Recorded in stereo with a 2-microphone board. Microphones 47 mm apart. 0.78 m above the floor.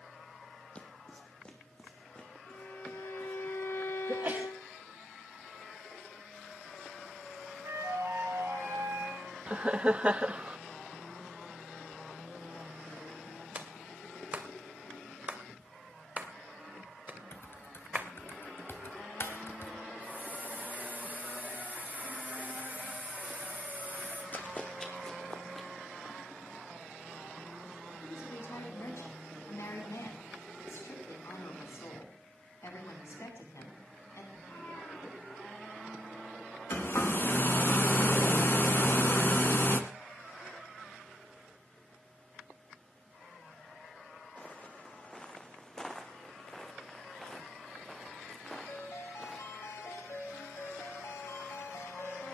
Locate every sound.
0.8 s footsteps: 25° left (ahead or behind), 2 m; by 3.5 s 15° left (ahead or behind), 6 m
2.5 s a violin: 65° left (ahead or behind), 5.5 m
4.1 s a sneeze: 40° right (ahead or behind), 1.0 m
7.6 s a flute: 75° right (ahead or behind), 9.5 m
9.5 s laughter: 25° right (ahead or behind), 0.7 m
13.6 s a clap: 30° right (ahead or behind), 2.5 m
17.3 s typing on a keyboard: 50° left (ahead or behind), 3 m
20.0 s a hiss: 40° right (ahead or behind), 9.5 m
24.3 s running footsteps: 40° left (ahead or behind), 2 m; by 25.7 s 5° left (ahead or behind), 3.5 m
28.0 s a woman speaking: 70° left (ahead or behind), 8 m
34.3 s a cat meowing: 50° left (ahead or behind), 9.5 m
36.7 s a hair dryer: 45° left (ahead or behind), 1.9 m
44.4 s footsteps: 30° left (ahead or behind), 1.7 m; by 49.4 s 5° left (ahead or behind), 4 m
48.4 s a ringtone: 85° left, 3.5 m